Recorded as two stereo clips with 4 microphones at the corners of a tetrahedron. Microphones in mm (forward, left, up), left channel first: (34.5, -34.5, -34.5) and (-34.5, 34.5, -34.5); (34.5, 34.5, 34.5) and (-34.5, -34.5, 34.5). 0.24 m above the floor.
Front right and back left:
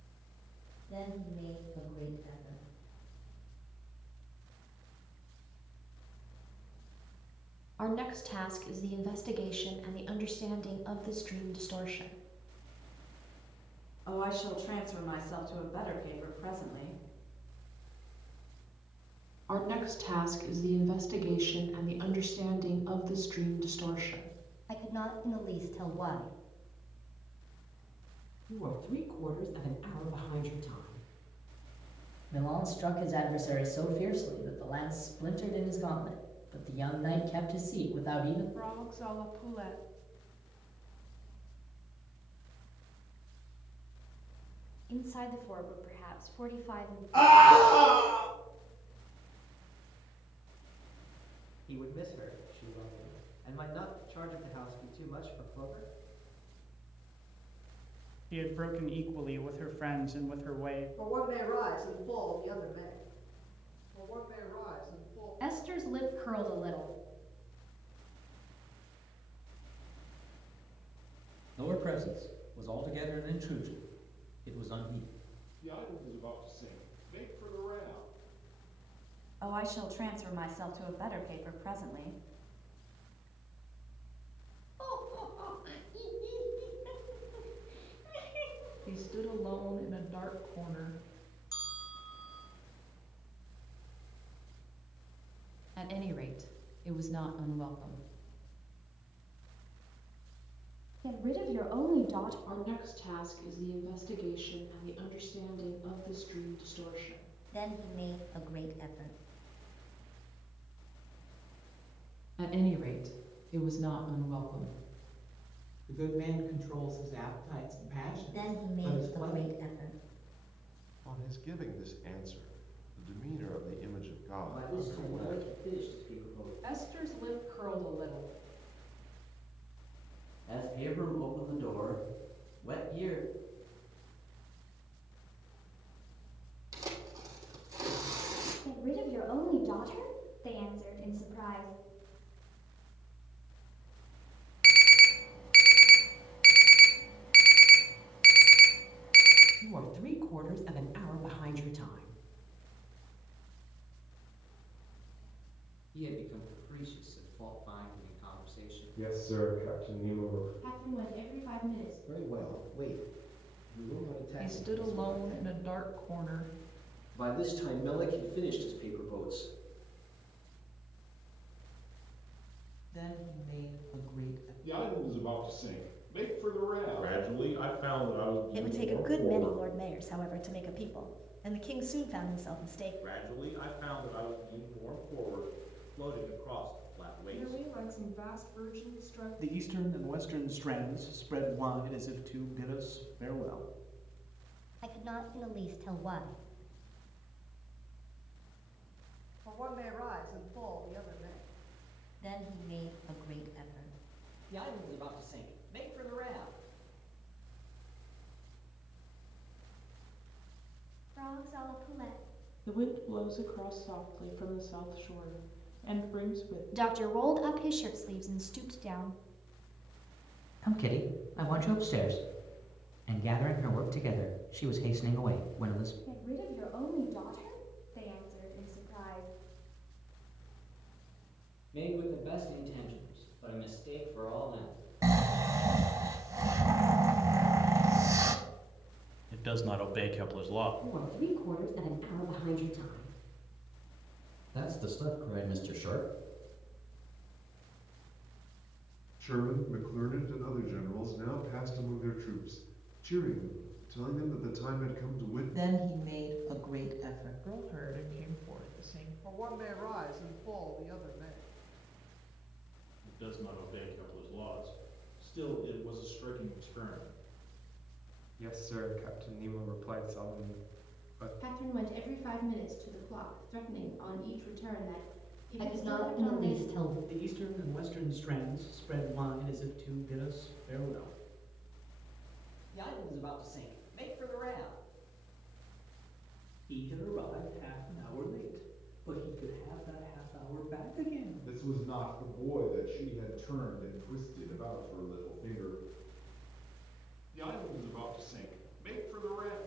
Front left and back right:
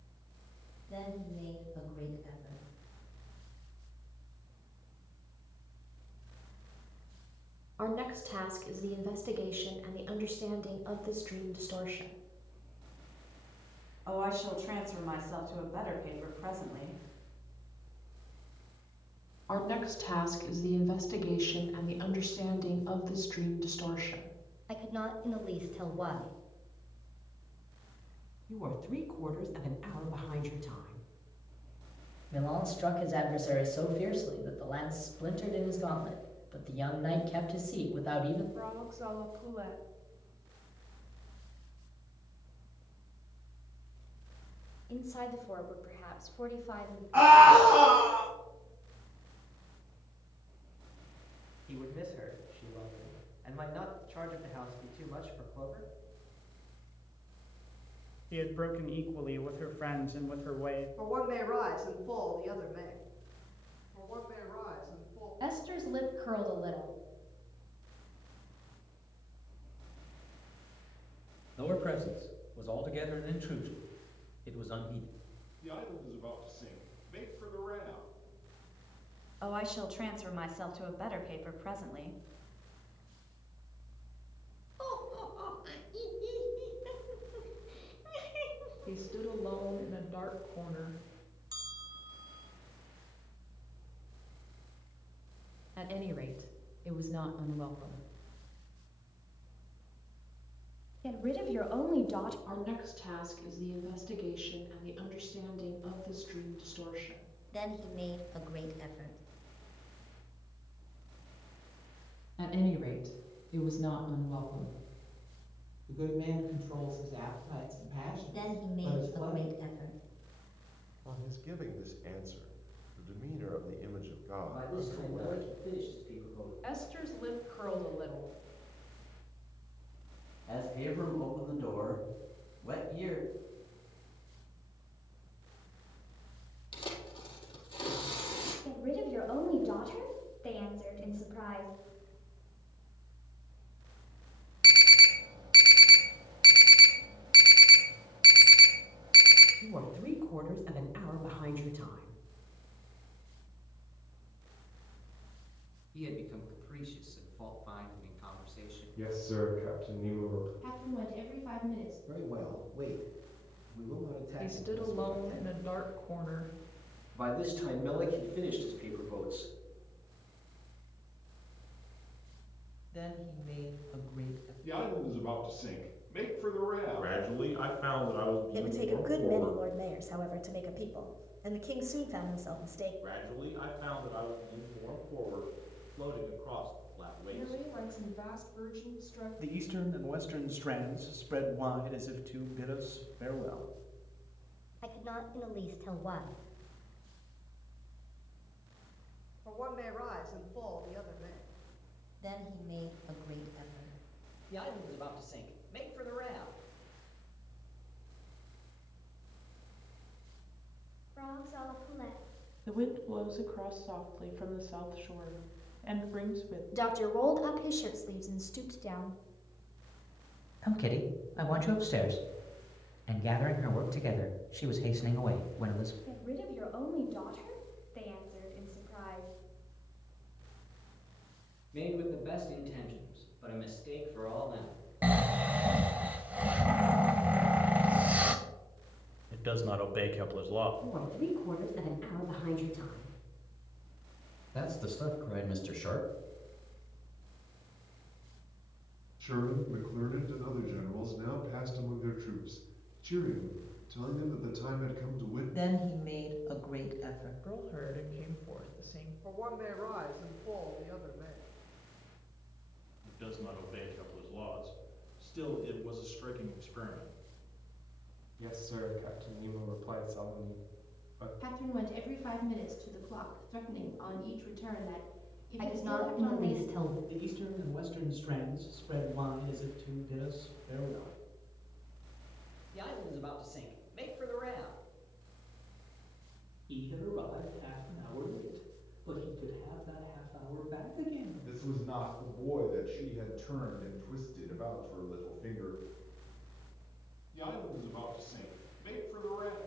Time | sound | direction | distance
0.9 | a woman speaking | 25° right | 3 m
7.8 | a woman speaking | 115° right | 1.0 m
14.1 | a woman speaking | 80° right | 3 m
19.5 | a woman speaking | 85° left | 2.0 m
24.7 | a woman speaking | 65° right | 1.1 m
28.5 | a woman speaking | 45° right | 2 m
32.3 | a man speaking | 30° right | 1.9 m
38.5 | a woman speaking | 120° right | 1.3 m
44.9 | a woman speaking | 5° left | 1.4 m
47.1 | a scream | 65° right | 3 m
51.7 | a man speaking | 60° right | 2 m
58.3 | a man speaking | 45° left | 0.9 m
61.0 | a woman speaking | 50° right | 2.5 m
63.9 | a woman speaking | 15° right | 3 m
65.4 | a woman speaking | 150° right | 1.9 m
71.6 | a man speaking | 105° left | 1.3 m
75.6 | a man speaking | 35° right | 3.5 m
79.4 | a woman speaking | 150° left | 1.2 m
84.8 | laughter | 40° right | 1.4 m
88.9 | a woman speaking | 10° left | 1.0 m
91.5 | a bell | 90° right | 1.4 m
95.8 | a woman speaking | 145° right | 1.0 m
101.0 | a woman speaking | 130° left | 1.3 m
102.5 | a woman speaking | 50° right | 4 m
107.5 | a woman speaking | 45° right | 1.0 m
112.4 | a woman speaking | 40° left | 1.9 m
115.9 | a woman speaking | 135° right | 3.5 m
118.3 | a woman speaking | 15° left | 3 m
121.0 | a man speaking | 115° right | 1.0 m
124.5 | a man speaking | 10° right | 3 m
126.6 | a woman speaking | 120° left | 1.8 m
130.5 | a man speaking | 20° right | 3 m
136.7 | tearing paper | 80° left | 1.8 m
138.7 | a woman speaking | 30° right | 1.8 m
144.6 | an alarm | 120° right | 1.0 m
149.6 | a woman speaking | 140° right | 1.4 m
155.9 | a man speaking | 40° right | 3 m
159.0 | a man speaking | 45° right | 3 m
160.6 | a woman speaking | 40° right | 3 m
162.1 | a man speaking | 85° right | 3 m
164.4 | a woman speaking | 25° left | 1.0 m
167.2 | a man speaking | 60° right | 3 m
172.9 | a woman speaking | 20° right | 1.1 m
174.6 | a man speaking | 20° right | 4.5 m
177.0 | a man speaking | 15° right | 2.5 m
178.5 | a woman speaking | 120° right | 1.1 m
183.0 | a man speaking | 100° right | 2.5 m
187.3 | a woman speaking | 10° left | 2.5 m
189.4 | a man speaking | 175° left | 1.2 m
194.8 | a woman speaking | 75° left | 0.9 m
199.4 | a woman speaking | 120° left | 1.3 m
202.2 | a woman speaking | 115° right | 1.4 m
204.5 | a man speaking | 90° left | 1.3 m
211.2 | a woman speaking | 80° left | 1.8 m
212.7 | a woman speaking | 60° right | 1.6 m
216.7 | a woman speaking | 55° left | 1.0 m
220.6 | a man speaking | straight ahead | 1.4 m
226.1 | a woman speaking | 25° right | 1.5 m
231.7 | a man speaking | 30° right | 4.5 m
235.0 | snoring | 160° left | 0.7 m
239.3 | a man speaking | 140° right | 0.9 m
240.8 | a woman speaking | 25° right | 3.5 m
244.5 | a man speaking | 120° left | 1.7 m
249.2 | a man speaking | 105° right | 3 m
255.5 | a woman speaking | 100° left | 1.3 m
257.4 | a woman speaking | 85° left | 1.1 m
259.2 | a woman speaking | 140° right | 0.9 m
263.0 | a man speaking | 40° right | 3.5 m
268.4 | a man speaking | 150° right | 1.8 m
271.4 | a woman speaking | straight ahead | 3 m
275.6 | a woman speaking | 65° right | 2.5 m
277.1 | a man speaking | 140° right | 3.5 m
282.7 | a man speaking | 50° right | 1.7 m
286.7 | a man speaking | 105° right | 4.5 m
291.4 | a man speaking | 40° right | 2 m
297.3 | a man speaking | 55° left | 2.5 m